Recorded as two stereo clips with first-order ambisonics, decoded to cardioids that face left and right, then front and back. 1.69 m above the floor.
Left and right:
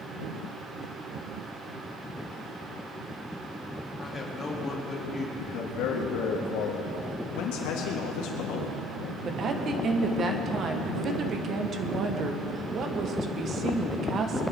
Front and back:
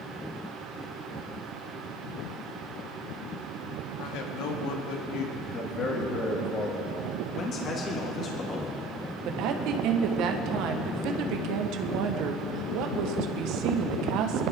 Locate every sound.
4.0 s a man speaking: 15° left, 3 m
5.4 s a man speaking: 65° left, 2.5 m
7.3 s a man speaking: 65° left, 1.7 m
9.2 s a woman speaking: 150° right, 1.3 m